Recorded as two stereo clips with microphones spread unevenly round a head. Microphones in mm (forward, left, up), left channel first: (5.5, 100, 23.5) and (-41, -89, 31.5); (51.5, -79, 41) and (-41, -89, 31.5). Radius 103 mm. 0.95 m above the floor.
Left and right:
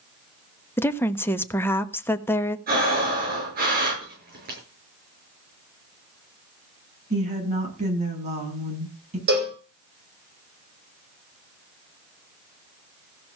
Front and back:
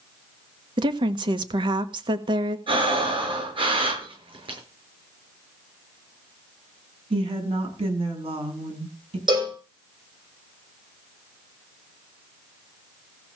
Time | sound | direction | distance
0.8 | a woman speaking | 155° left | 1.2 m
2.7 | breathing | 150° right | 8.5 m
7.1 | a woman speaking | 160° right | 7 m
9.3 | a cowbell | 140° right | 9 m